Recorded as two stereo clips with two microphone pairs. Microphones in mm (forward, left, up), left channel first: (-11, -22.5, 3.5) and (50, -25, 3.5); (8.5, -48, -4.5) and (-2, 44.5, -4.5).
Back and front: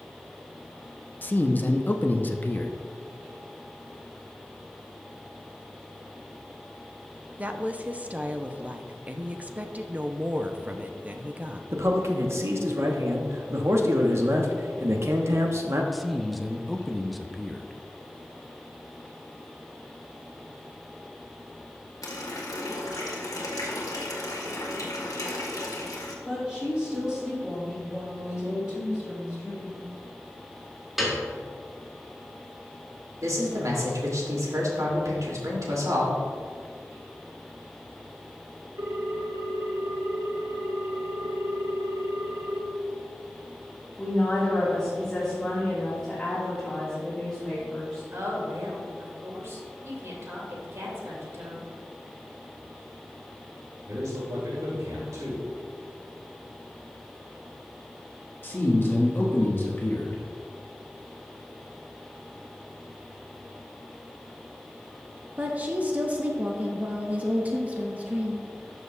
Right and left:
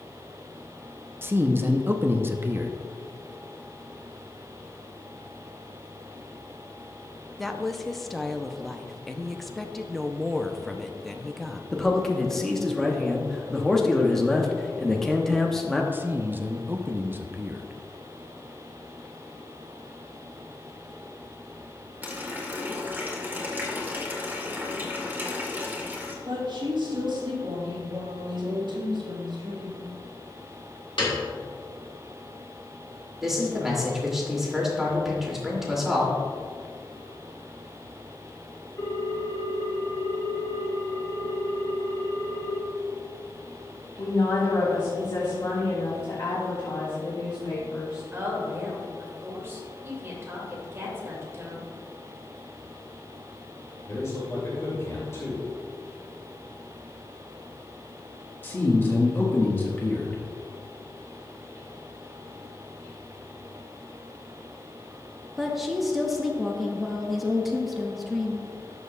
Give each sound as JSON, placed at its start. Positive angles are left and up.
{"t": 1.2, "sound": "a man speaking", "azimuth_deg": 140, "distance_m": 0.6}
{"t": 7.4, "sound": "a woman speaking", "azimuth_deg": 0, "distance_m": 0.5}
{"t": 11.7, "sound": "a man speaking", "azimuth_deg": 0, "distance_m": 1.0}
{"t": 15.9, "sound": "a man speaking", "azimuth_deg": 80, "distance_m": 0.5}
{"t": 22.0, "sound": "a running tap", "azimuth_deg": 165, "distance_m": 1.3}
{"t": 26.2, "sound": "a woman speaking", "azimuth_deg": 70, "distance_m": 3.0}
{"t": 31.0, "sound": "a piano", "azimuth_deg": -90, "distance_m": 2.0}
{"t": 33.2, "sound": "a man speaking", "azimuth_deg": 10, "distance_m": 2.5}
{"t": 38.8, "sound": "a ringtone", "azimuth_deg": -35, "distance_m": 1.1}
{"t": 44.0, "sound": "a woman speaking", "azimuth_deg": -110, "distance_m": 1.6}
{"t": 48.1, "sound": "a woman speaking", "azimuth_deg": 35, "distance_m": 2.0}
{"t": 53.9, "sound": "a man speaking", "azimuth_deg": -25, "distance_m": 2.5}
{"t": 58.4, "sound": "a man speaking", "azimuth_deg": -145, "distance_m": 1.3}
{"t": 65.4, "sound": "a woman speaking", "azimuth_deg": 10, "distance_m": 0.8}